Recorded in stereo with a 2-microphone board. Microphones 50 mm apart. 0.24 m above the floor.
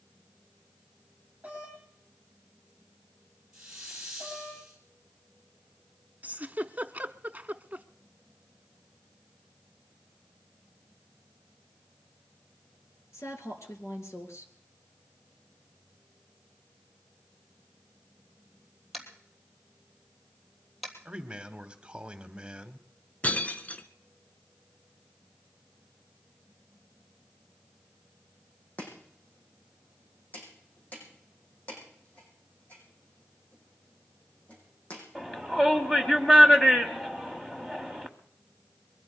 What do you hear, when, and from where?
1.4 s a doorbell: 25° right (ahead or behind), 9.5 m
3.5 s a hiss: 15° right (ahead or behind), 4.5 m
6.2 s a giggle: 30° right (ahead or behind), 0.6 m
13.1 s a woman speaking: 75° left (ahead or behind), 3.5 m
18.9 s tapping: centre (ahead or behind), 3 m
21.1 s a man speaking: 20° right (ahead or behind), 1.0 m
23.2 s breaking glass: 30° left (ahead or behind), 1.1 m
28.8 s chopping: 30° left (ahead or behind), 7.5 m
35.1 s a shout: 15° left (ahead or behind), 1.2 m